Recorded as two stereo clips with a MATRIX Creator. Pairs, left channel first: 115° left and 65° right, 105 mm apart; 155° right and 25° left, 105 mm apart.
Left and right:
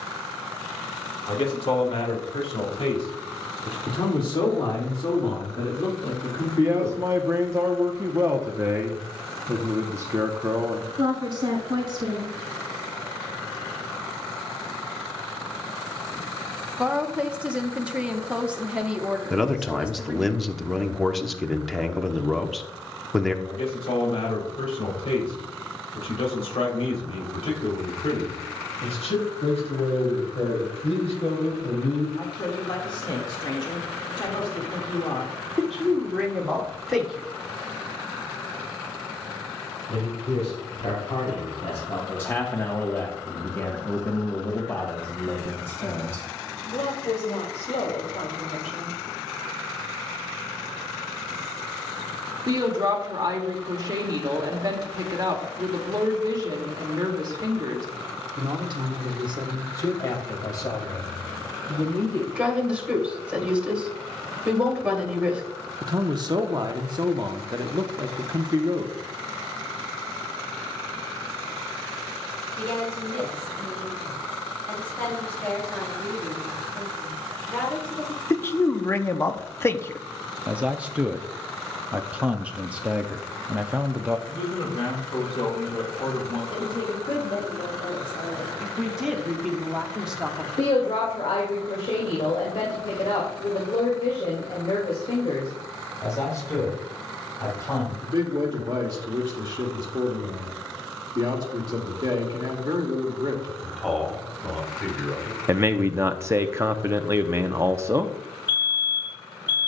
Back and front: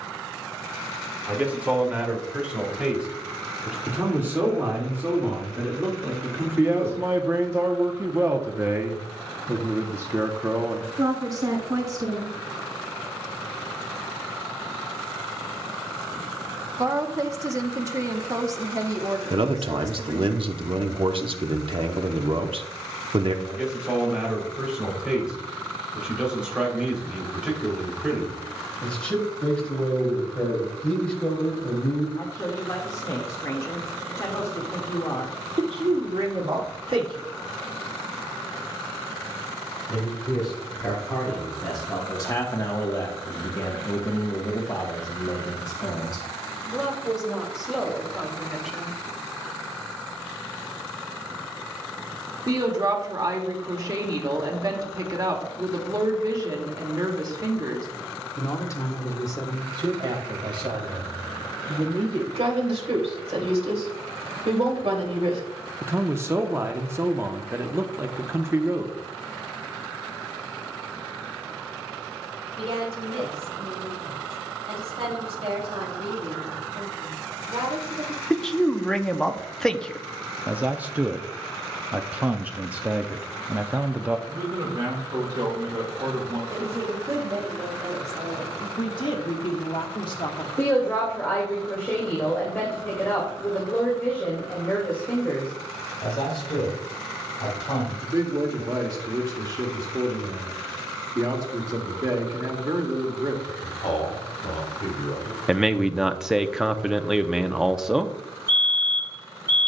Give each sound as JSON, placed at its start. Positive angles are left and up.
{"t": 1.3, "sound": "a man speaking", "azimuth_deg": 95, "distance_m": 1.7}
{"t": 3.9, "sound": "a man speaking", "azimuth_deg": 90, "distance_m": 1.9}
{"t": 6.6, "sound": "a man speaking", "azimuth_deg": -25, "distance_m": 0.9}
{"t": 11.0, "sound": "a woman speaking", "azimuth_deg": -25, "distance_m": 3.5}
{"t": 16.8, "sound": "a woman speaking", "azimuth_deg": 5, "distance_m": 0.9}
{"t": 19.3, "sound": "a man speaking", "azimuth_deg": 25, "distance_m": 0.9}
{"t": 23.4, "sound": "a man speaking", "azimuth_deg": 105, "distance_m": 3.0}
{"t": 28.8, "sound": "a man speaking", "azimuth_deg": 125, "distance_m": 5.5}
{"t": 32.2, "sound": "a man speaking", "azimuth_deg": 150, "distance_m": 1.7}
{"t": 35.6, "sound": "a man speaking", "azimuth_deg": 25, "distance_m": 2.0}
{"t": 39.9, "sound": "a man speaking", "azimuth_deg": 135, "distance_m": 5.0}
{"t": 42.1, "sound": "a man speaking", "azimuth_deg": 170, "distance_m": 1.2}
{"t": 46.7, "sound": "a woman speaking", "azimuth_deg": 110, "distance_m": 2.5}
{"t": 52.5, "sound": "a woman speaking", "azimuth_deg": -25, "distance_m": 2.0}
{"t": 58.4, "sound": "a man speaking", "azimuth_deg": -105, "distance_m": 1.2}
{"t": 59.8, "sound": "a man speaking", "azimuth_deg": 60, "distance_m": 4.5}
{"t": 62.4, "sound": "a woman speaking", "azimuth_deg": 10, "distance_m": 2.5}
{"t": 65.8, "sound": "a man speaking", "azimuth_deg": -35, "distance_m": 0.9}
{"t": 72.6, "sound": "a woman speaking", "azimuth_deg": 45, "distance_m": 5.0}
{"t": 78.3, "sound": "a man speaking", "azimuth_deg": 125, "distance_m": 0.7}
{"t": 80.5, "sound": "a man speaking", "azimuth_deg": -15, "distance_m": 0.5}
{"t": 84.3, "sound": "a man speaking", "azimuth_deg": 70, "distance_m": 4.5}
{"t": 86.5, "sound": "a woman speaking", "azimuth_deg": 80, "distance_m": 2.5}
{"t": 88.6, "sound": "a woman speaking", "azimuth_deg": -150, "distance_m": 1.4}
{"t": 90.6, "sound": "a woman speaking", "azimuth_deg": 135, "distance_m": 2.5}
{"t": 96.0, "sound": "a man speaking", "azimuth_deg": 175, "distance_m": 5.0}
{"t": 98.0, "sound": "a man speaking", "azimuth_deg": -25, "distance_m": 2.0}
{"t": 103.6, "sound": "a man speaking", "azimuth_deg": -155, "distance_m": 2.5}
{"t": 105.5, "sound": "a man speaking", "azimuth_deg": -55, "distance_m": 0.6}
{"t": 108.5, "sound": "a fire alarm", "azimuth_deg": 70, "distance_m": 4.5}